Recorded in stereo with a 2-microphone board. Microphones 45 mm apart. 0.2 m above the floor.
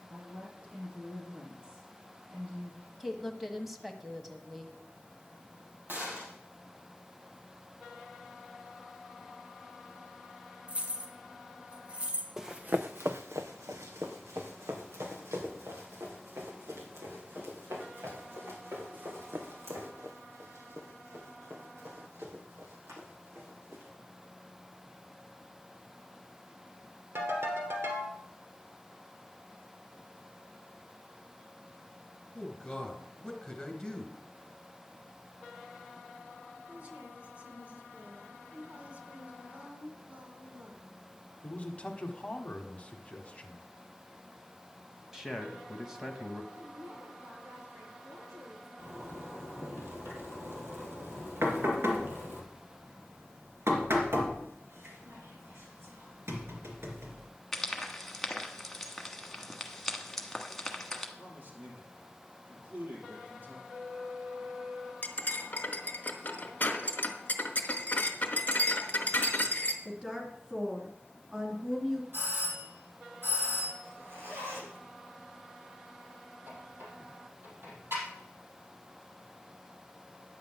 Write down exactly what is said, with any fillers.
elect in deliverance. And in Kate looked at him speculatively. Oh God, what could I do? There was a touch of horror in the suggestion. Share it with its sleeping room. Dark thorn on whom you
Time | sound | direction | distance
0.1 | a woman speaking | 35° right (ahead or behind) | 3.5 m
3.0 | a woman speaking | 5° right (ahead or behind) | 1.1 m
5.9 | a gunshot | 50° right (ahead or behind) | 3.5 m
10.7 | keys jangling | 25° right (ahead or behind) | 1.3 m
12.4 | running footsteps | 10° right (ahead or behind) | 0.8 m
18.9 | running footsteps | 40° right (ahead or behind) | 1.0 m
22.9 | crushing | 85° right | 6 m
27.1 | a ringtone | 65° right (ahead or behind) | 3 m
32.4 | a man speaking | 10° left (ahead or behind) | 2.5 m
36.7 | a woman speaking | 30° right (ahead or behind) | 2 m
41.4 | a man speaking | 25° left (ahead or behind) | 1.1 m
45.1 | a man speaking | 10° right (ahead or behind) | 1.1 m
46.5 | a woman speaking | 75° right (ahead or behind) | 5 m
48.8 | a zipper | 60° right (ahead or behind) | 2.5 m
51.4 | knocking | 65° right (ahead or behind) | 3 m
57.5 | frying | 5° left (ahead or behind) | 1.3 m
61.2 | a man speaking | 45° right (ahead or behind) | 4.5 m
63.7 | a flute | 5° right (ahead or behind) | 1.3 m
65.0 | cutlery clinking | 35° left (ahead or behind) | 1.4 m
69.8 | a woman speaking | 15° right (ahead or behind) | 3 m
72.1 | a doorbell | 55° right (ahead or behind) | 6.5 m
73.8 | a zipper | 65° right (ahead or behind) | 8.5 m
76.5 | a squeak | 55° right (ahead or behind) | 5 m